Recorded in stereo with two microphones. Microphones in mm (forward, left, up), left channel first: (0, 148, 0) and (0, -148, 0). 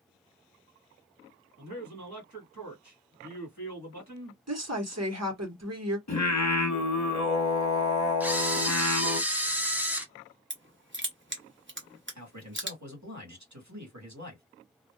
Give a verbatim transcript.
And here's an electric torch. Do you feel the button? This, I say, happened three years... Alfred himself was obliged to flee for his life.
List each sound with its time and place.
1.6 s a man speaking: 60° right (ahead or behind), 1.6 m
4.5 s a woman speaking: 60° right (ahead or behind), 1.1 m
6.1 s singing: 65° left (ahead or behind), 0.9 m
8.2 s a camera shutter: 5° right (ahead or behind), 0.7 m
10.5 s crushing: 40° right (ahead or behind), 1.0 m
12.2 s a man speaking: 70° right (ahead or behind), 1.7 m